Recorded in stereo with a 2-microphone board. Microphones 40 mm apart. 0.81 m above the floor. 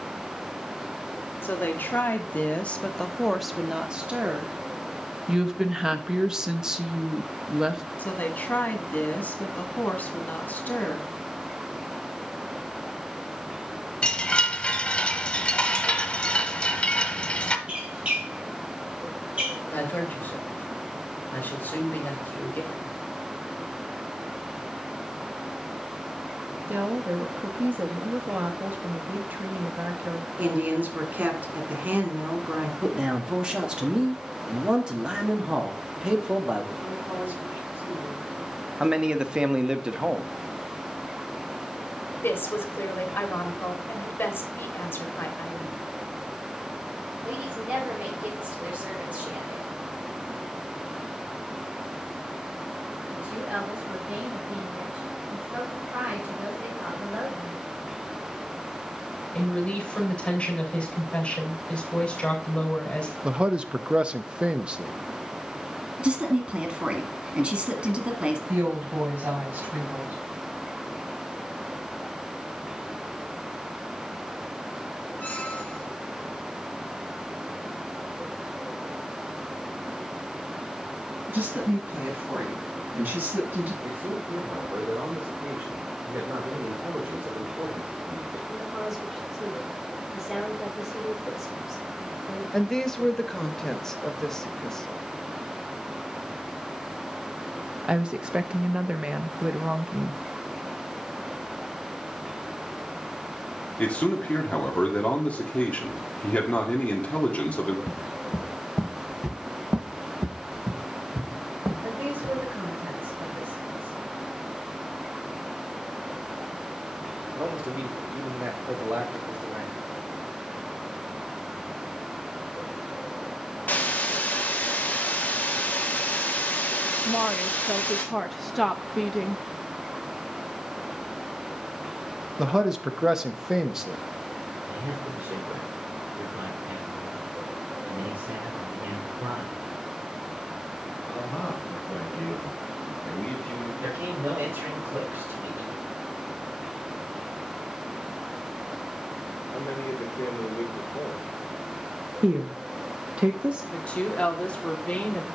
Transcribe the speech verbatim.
So they tried this, but the horse would not stir. You've been happier since you left? So they tried this, but the horse would not stir. I told you so. I shall soon be happy again. Still, there were cookies and little apples from a big tree in the backyard. Indians were kept at the hand mill grind. Put down four shots to me and one to Lyman Hall, paid for by the four cars. How many of the family lived at home? This was clearly ironical and could best be answered by Irene. Ladies never make gifts to their servants, she added. The two eldest were vain of being rich and spoke with pride to those they thought below them. In relief from the tension of his confession, his voice dropped lower as the hut is progressing famously. Just let me play it for you. And she slipped into the place. The old boy's eyes twinkled. Just let me play it for you. And she slipped into the... It would appear, however, that on this occasion he had not any intelligence of importance to communicate. In the pause which succeeded, a sound like receding footsteps. And these were the contents of this epistle. I was expecting another man who had wronged me. It soon appeared, however, that on this occasion he had not any intelligence of it. And these were the contents of this epistle. Almost immediately, even that prophylactic was demanded. Marius felt his heart stop beating. The hut is progressing famously. They have been shipwrecked, replied Cameron. And then he sat and began to cry. Uh-huh, replied Gabe. And we a few... There came no answering clicks to the ear. How many of the family lived at home? Here, take this. The two eldest were vain of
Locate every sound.
1.4 s a woman speaking: 65° left (ahead or behind), 1.6 m; by 4.6 s 40° right (ahead or behind), 1.3 m
5.3 s a woman speaking: 15° right (ahead or behind), 0.8 m
8.0 s a woman speaking: 45° left (ahead or behind), 1.7 m
14.0 s a chime: 30° left (ahead or behind), 1.1 m
17.7 s a squeak: 30° right (ahead or behind), 2.5 m
19.7 s a man speaking: 55° left (ahead or behind), 2.5 m
26.7 s a woman speaking: 50° right (ahead or behind), 1.3 m
30.4 s a woman speaking: 50° right (ahead or behind), 2 m
32.8 s a man speaking: 20° right (ahead or behind), 1.6 m
36.8 s a woman speaking: 60° right (ahead or behind), 6 m
38.8 s a man speaking: 20° right (ahead or behind), 0.8 m
42.2 s a woman speaking: 75° left (ahead or behind), 1.8 m
47.2 s a woman speaking: 40° right (ahead or behind), 4.5 m
53.1 s a woman speaking: 45° right (ahead or behind), 4 m
59.4 s a woman speaking: 25° left (ahead or behind), 4 m
63.2 s a man speaking: 25° right (ahead or behind), 0.6 m
66.0 s a woman speaking: 35° right (ahead or behind), 1.7 m
68.5 s a woman speaking: 70° right (ahead or behind), 6 m
75.2 s a squeak: 40° left (ahead or behind), 1.5 m
81.3 s a woman speaking: 60° right (ahead or behind), 5.5 m
83.8 s a man speaking: 75° right (ahead or behind), 2 m
88.5 s a woman speaking: 10° right (ahead or behind), 2.5 m
92.5 s a woman speaking: 10° left (ahead or behind), 0.9 m
97.8 s a woman speaking: 25° right (ahead or behind), 0.5 m
103.8 s a man speaking: 35° left (ahead or behind), 1.8 m
107.9 s footsteps: 45° left (ahead or behind), 1.1 m; by 112.6 s 70° right (ahead or behind), 2.5 m
111.8 s a woman speaking: 70° right (ahead or behind), 5.5 m
117.3 s a man speaking: 40° right (ahead or behind), 1.7 m
123.7 s a hiss: 45° left (ahead or behind), 1.4 m
127.0 s a woman speaking: centre (ahead or behind), 0.5 m
132.4 s a man speaking: 15° right (ahead or behind), 0.9 m
134.7 s a man speaking: 65° right (ahead or behind), 2.5 m
141.1 s a man speaking: 25° left (ahead or behind), 4 m
143.8 s a man speaking: 80° right, 5 m
149.5 s a man speaking: 80° left, 1.9 m
152.2 s a woman speaking: 30° right (ahead or behind), 0.9 m
153.7 s a woman speaking: 30° left (ahead or behind), 1.9 m